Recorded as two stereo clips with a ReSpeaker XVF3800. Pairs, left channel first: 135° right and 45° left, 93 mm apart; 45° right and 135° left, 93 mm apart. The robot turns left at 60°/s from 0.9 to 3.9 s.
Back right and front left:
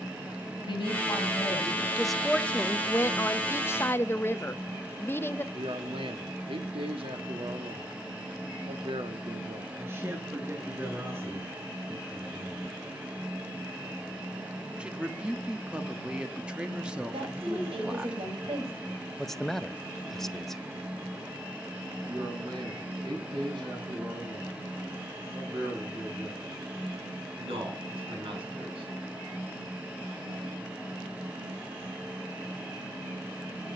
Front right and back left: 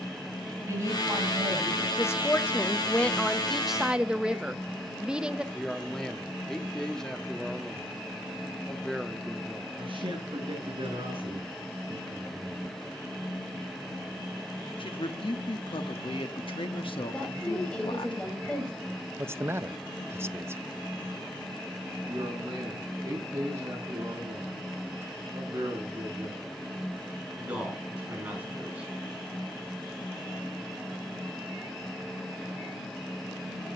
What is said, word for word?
The sportsmen went on each side of the river, beating the... We are on land, eight days after our land. I'm very good. Should repeat me publicly and betray herself at two o'clock. What's the matter? Excuse me. We are on land, eight days after our land. I'm very good. Dog, I'm not good.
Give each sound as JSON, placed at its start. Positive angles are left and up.
{"t": 0.7, "sound": "a woman speaking", "azimuth_deg": -170, "distance_m": 5.5}
{"t": 2.0, "sound": "a woman speaking", "azimuth_deg": -40, "distance_m": 0.7}
{"t": 5.5, "sound": "a man speaking", "azimuth_deg": 40, "distance_m": 1.5}
{"t": 9.8, "sound": "a man speaking", "azimuth_deg": 110, "distance_m": 9.5}
{"t": 14.8, "sound": "a woman speaking", "azimuth_deg": -35, "distance_m": 1.2}
{"t": 17.1, "sound": "a woman speaking", "azimuth_deg": 35, "distance_m": 4.5}
{"t": 19.2, "sound": "a man speaking", "azimuth_deg": 140, "distance_m": 0.6}
{"t": 22.1, "sound": "a man speaking", "azimuth_deg": 75, "distance_m": 9.0}
{"t": 27.4, "sound": "a man speaking", "azimuth_deg": 60, "distance_m": 7.5}